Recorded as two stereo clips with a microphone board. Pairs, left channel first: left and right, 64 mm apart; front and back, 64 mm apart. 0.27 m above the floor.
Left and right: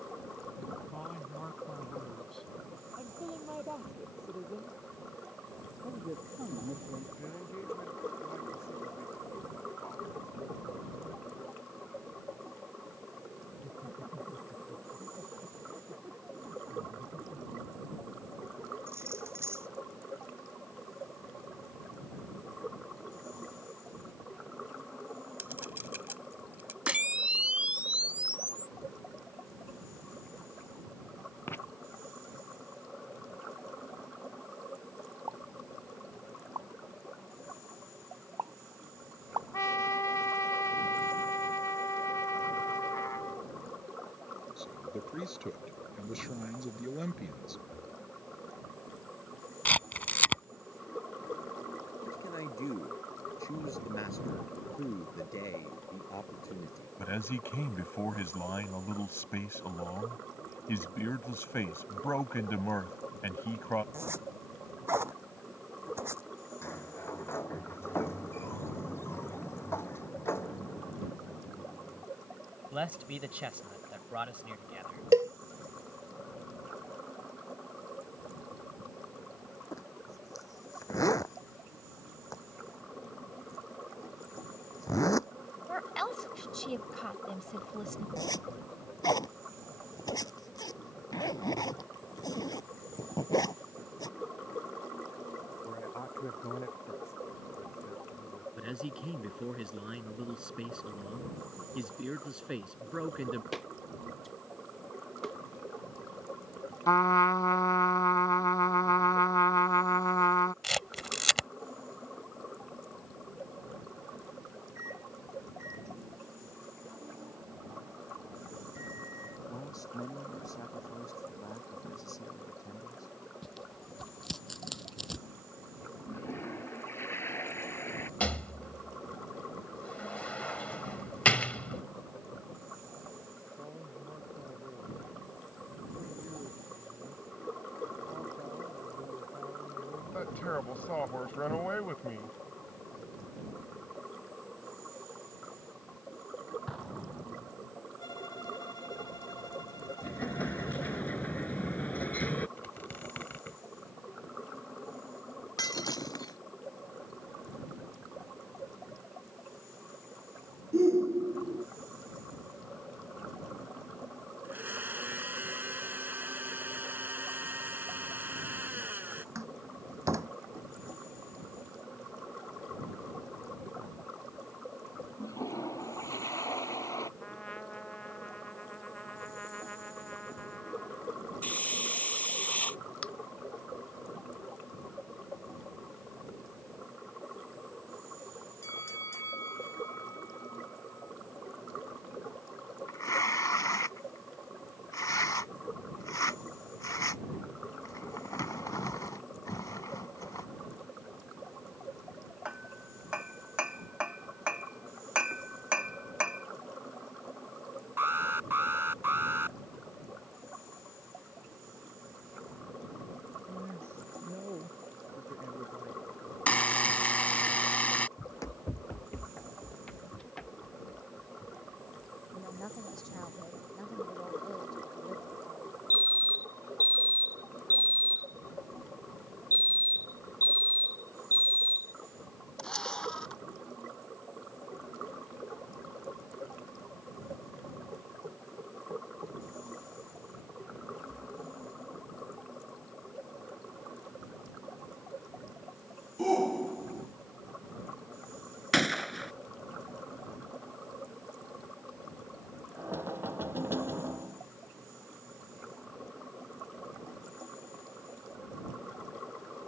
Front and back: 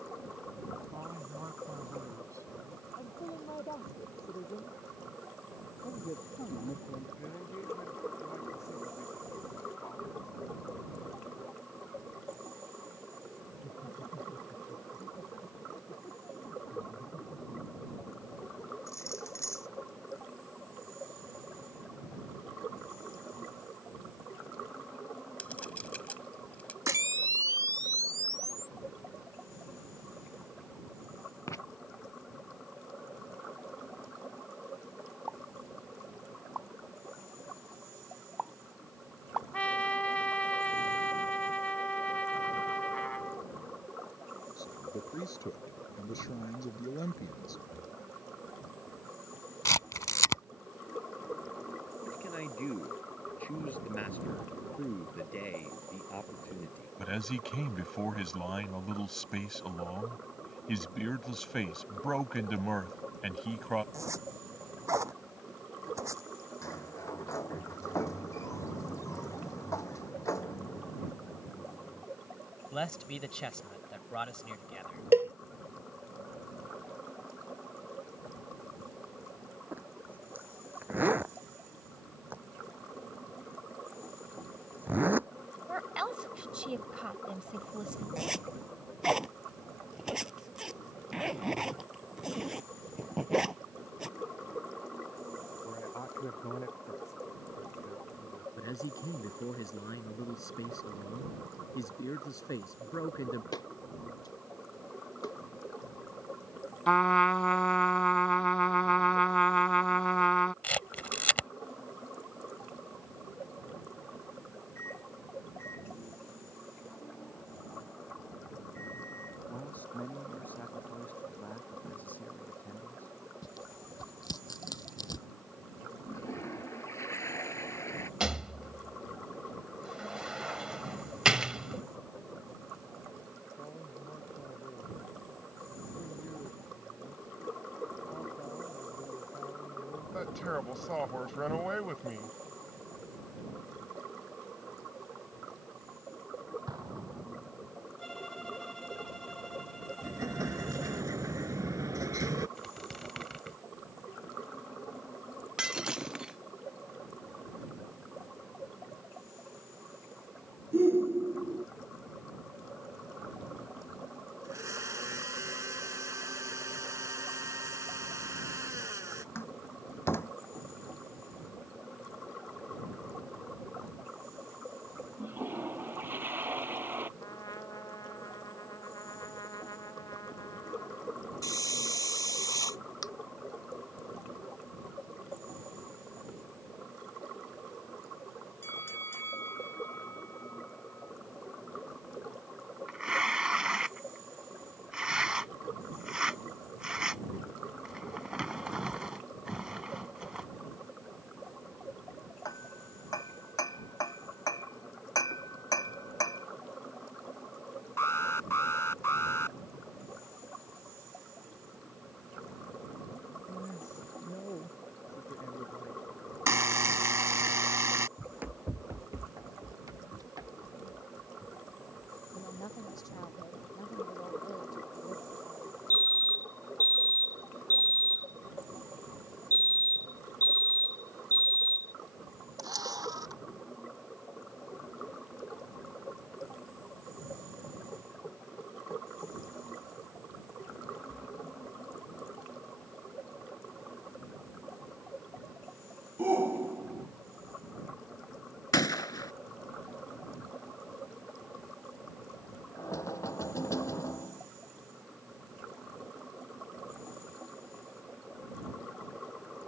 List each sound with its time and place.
0.9 s a man speaking: 170° left
3.0 s a woman speaking: 10° right
5.8 s a man speaking: 35° right
7.2 s a man speaking: 40° left
13.6 s laughter: 30° right
18.9 s keys jangling: 40° right
25.4 s a clink: 55° right
26.9 s a camera shutter: 160° right
31.5 s writing: 35° left
35.3 s a pop: 100° right
39.5 s a trumpet: 65° left
44.6 s a man speaking: 10° right
47.7 s a splash: 25° left
49.6 s a camera shutter: 25° left
52.0 s a man speaking: 65° left
57.0 s a man speaking: 80° left
63.9 s a zipper: 140° right
66.6 s a sliding door: 40° left
72.7 s a man speaking: 65° right
75.1 s a cowbell: 130° right
79.7 s a zipper: 120° left
85.7 s a woman speaking: 155° left
88.2 s a zipper: 100° left
95.6 s a man speaking: 40° left
98.6 s a man speaking: 15° right
103.5 s footsteps: 5° right; by 105.4 s 5° left
106.9 s a trumpet: 75° left
110.6 s a camera shutter: 10° left
114.8 s a microwave: 50° right
119.5 s a man speaking: 65° left
123.4 s tearing paper: 5° left
126.1 s a toilet flushing: 40° left
128.2 s a rattle: 120° left
133.6 s a man speaking: 50° right
140.1 s a man speaking: 95° left
146.7 s an explosion: 175° left
148.0 s a violin: 80° left
150.0 s an explosion: 150° left
152.6 s a squeak: 80° left
155.6 s breaking glass: 100° left
160.7 s a shout: 130° right
164.4 s a blender: 150° right
169.3 s a door slam: 50° right
175.2 s a toilet flushing: 125° left
177.2 s a trumpet: 15° left
181.4 s a hiss: 25° left
183.0 s a finger snap: 15° left
188.6 s a bell: 50° left
192.9 s tearing paper: 105° left
202.4 s hammering: 15° right
208.0 s an alarm: 40° right
213.5 s a man speaking: 40° right
216.5 s a buzzer: 150° left
218.2 s running footsteps: 100° left; by 222.2 s 175° left
222.3 s a woman speaking: 5° left
225.9 s a fire alarm: 50° left
232.6 s a camera shutter: 165° left
237.9 s knocking: 80° right
241.1 s a splash: 5° right
246.2 s a shout: 175° left
248.7 s a gunshot: straight ahead
252.8 s knocking: 40° right